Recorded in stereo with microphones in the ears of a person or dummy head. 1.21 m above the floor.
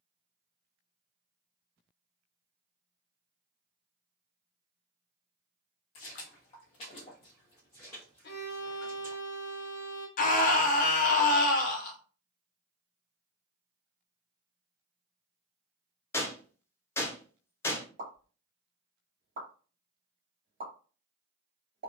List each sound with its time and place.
6.0 s footsteps: 40° left (ahead or behind), 1.5 m; by 9.2 s 15° right (ahead or behind), 1.5 m
8.2 s a violin: 60° left (ahead or behind), 0.7 m
10.2 s a scream: 45° left (ahead or behind), 1.0 m
16.1 s a gunshot: 15° left (ahead or behind), 0.7 m
18.0 s a pop: 60° right (ahead or behind), 1.6 m